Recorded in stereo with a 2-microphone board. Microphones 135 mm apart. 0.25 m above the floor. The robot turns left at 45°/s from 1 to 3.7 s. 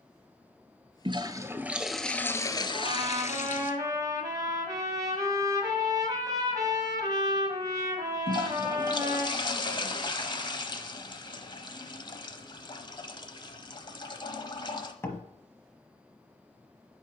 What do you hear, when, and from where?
1.1 s a toilet flushing: 140° right, 0.6 m; by 3.7 s 100° left, 0.6 m
2.7 s a trumpet: 90° right, 1.7 m; by 9.3 s 135° right, 1.7 m
8.3 s a toilet flushing: 35° left (ahead or behind), 0.7 m
15.0 s a door slam: 20° left (ahead or behind), 1.0 m